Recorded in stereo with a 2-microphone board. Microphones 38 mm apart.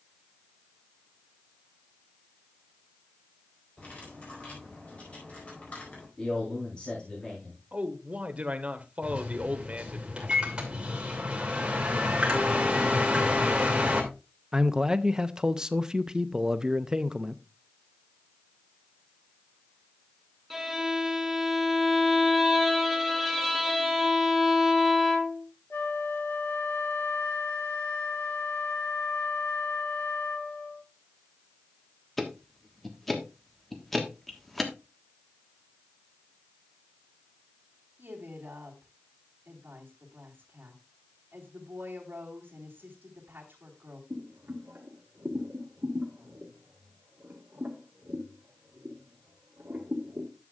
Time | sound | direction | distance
3.8 | cutlery clinking | 40° left (ahead or behind) | 4 m
6.2 | a man speaking | 25° left (ahead or behind) | 4 m
7.7 | a man speaking | 35° right (ahead or behind) | 1.1 m
9.0 | a microwave | 25° right (ahead or behind) | 2.5 m
14.5 | a man speaking | 20° right (ahead or behind) | 0.5 m
20.5 | a violin | centre (ahead or behind) | 1.2 m
25.7 | a flute | 70° left (ahead or behind) | 1.4 m
32.2 | ticking | 5° left (ahead or behind) | 1.3 m
38.0 | a woman speaking | 65° right (ahead or behind) | 3 m
44.1 | boiling | 70° right (ahead or behind) | 1.8 m